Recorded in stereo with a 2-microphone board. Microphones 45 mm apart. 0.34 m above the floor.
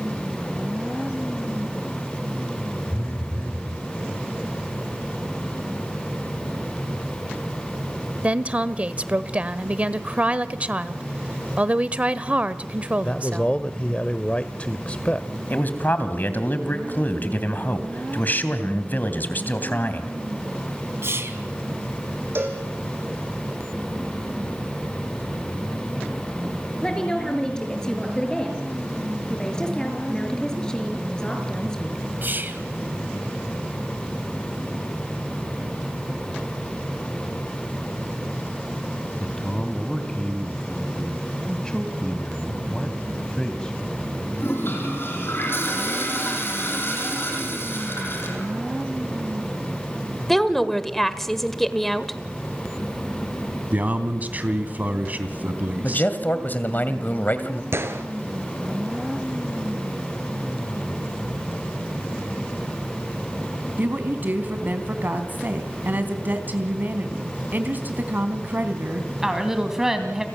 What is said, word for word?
Then Tom Gates broke down and began to cry like a child, although he tried hard to control himself. That was all that he had a right to expect. It was probably a deliberate clue to give him hope, to assure him the villages were still trying. Let me know how many tickets you want for the game. He raised his cap, mounted his machine, and was off down the street. They'll know where the axe is and get me out. The almond tree flourisheth at least. But Jeff Thorpe was in the mining boom right from the... Do what you do for them for God's sake, and as a debt to humanity. Interest to the common creditor. Our little friend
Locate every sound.
2.9 s a phone buzzing: 35° left (ahead or behind), 6.5 m
8.2 s a woman speaking: 30° right (ahead or behind), 1.1 m
13.0 s a man speaking: 30° left (ahead or behind), 1.0 m
15.5 s a man speaking: 45° left (ahead or behind), 3 m
21.0 s whispering: 65° right (ahead or behind), 3 m
22.4 s a cowbell: 55° right (ahead or behind), 5 m
26.8 s a woman speaking: 15° left (ahead or behind), 6 m
32.2 s whispering: 45° right (ahead or behind), 2 m
39.2 s a man speaking: 20° left (ahead or behind), 2 m
44.4 s a toilet flushing: 60° left (ahead or behind), 6.5 m
50.3 s a woman speaking: 5° left (ahead or behind), 1.5 m
53.7 s a man speaking: 35° right (ahead or behind), 2.5 m
55.8 s a man speaking: 45° left (ahead or behind), 2 m
57.7 s a gunshot: 70° right (ahead or behind), 2 m
63.8 s a woman speaking: 45° right (ahead or behind), 3.5 m
69.2 s a woman speaking: 10° right (ahead or behind), 2.5 m